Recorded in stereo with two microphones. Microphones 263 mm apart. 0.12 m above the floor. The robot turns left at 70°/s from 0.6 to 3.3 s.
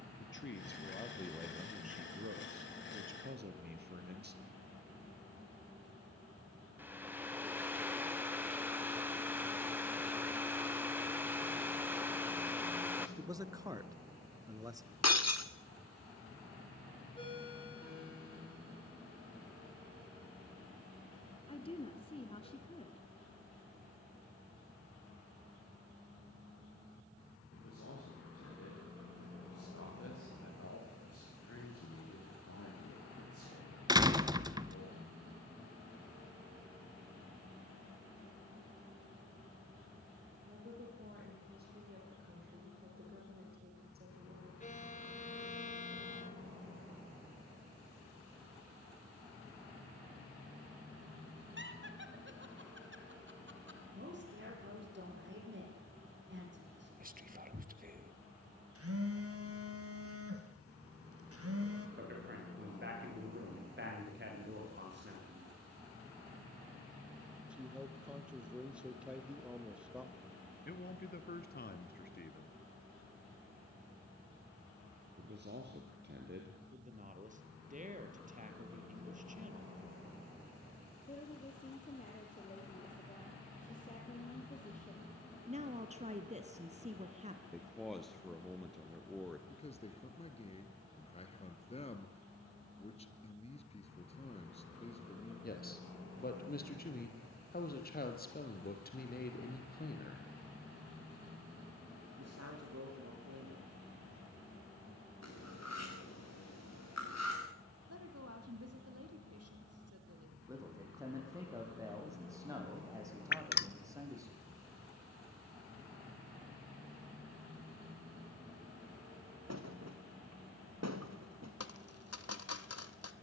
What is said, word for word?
The trees were oddly like undersea growths, which puzzled me for an instant. It was a cart, unless... I do not see how she could. It was also intended to stop us at all, strangely defined its role. Never before in the history of the country had the government taken such a role. Most scarecrows don't hate men, Anthony. Mystery follows today. Doctor Frank went back into the room and banged the cabin door upon snapping. See how Concho's ring so tightly almost stopped? It won't be the first time, Mister Stevens. It was also pretended. Would the Nautilus dare to tackle the English Channel? Clearly this seemed to matter to Lady Isabel. She sat in one position. Now I'll try this and see what happens. They paused for a moment on their oar because they hunt my game and I hunt them, which in these peaceful times plays for me. Yes, but Mister Jimmy, how is a child's spelling book to be made any plainer? It's time to go for a cleaning. Let her go out and visit the lady patients, said Lily. Little did Clement think of bells and snow as he taught her in Sunday school.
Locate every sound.
0.2 s a man speaking: 55° left, 2.5 m; by 4.6 s 135° right, 2.5 m
6.8 s a hair dryer: 5° right (ahead or behind), 1.7 m
13.2 s a man speaking: 15° right (ahead or behind), 1.3 m
15.0 s breaking glass: 70° left (ahead or behind), 1.3 m
17.2 s a ringtone: 20° left (ahead or behind), 8 m
21.5 s a woman speaking: 20° left (ahead or behind), 1.6 m
27.5 s a man speaking: 65° left (ahead or behind), 9.5 m
33.9 s a door slam: 15° right (ahead or behind), 0.9 m
40.5 s a woman speaking: 35° right (ahead or behind), 6.5 m
44.6 s a violin: 30° left (ahead or behind), 1.5 m
51.6 s laughter: 45° right (ahead or behind), 3 m
53.9 s a woman speaking: 45° right (ahead or behind), 6.5 m
57.0 s whispering: 35° right (ahead or behind), 2 m
58.8 s a phone buzzing: 60° right (ahead or behind), 3.5 m
62.0 s a man speaking: 40° right (ahead or behind), 9 m
67.5 s a man speaking: 5° right (ahead or behind), 2.5 m
70.7 s a man speaking: 35° left (ahead or behind), 1.5 m
75.2 s a man speaking: 40° right (ahead or behind), 3 m
76.7 s a man speaking: 30° right (ahead or behind), 3.5 m
81.1 s a woman speaking: 30° left (ahead or behind), 3.5 m
85.5 s a woman speaking: 25° right (ahead or behind), 1.4 m
87.5 s a man speaking: centre (ahead or behind), 1.5 m
89.5 s a man speaking: 25° left (ahead or behind), 2.5 m
95.4 s a man speaking: 35° left (ahead or behind), 4 m
102.2 s a man speaking: 70° right (ahead or behind), 4.5 m
105.2 s cutlery clinking: 80° left, 9 m
107.9 s a woman speaking: 65° right (ahead or behind), 4.5 m
110.5 s a man speaking: 10° right (ahead or behind), 5 m
113.3 s dripping: 40° left (ahead or behind), 0.6 m
119.5 s a thud: 75° right (ahead or behind), 2.5 m
121.6 s a dropped coin: 65° left (ahead or behind), 1.4 m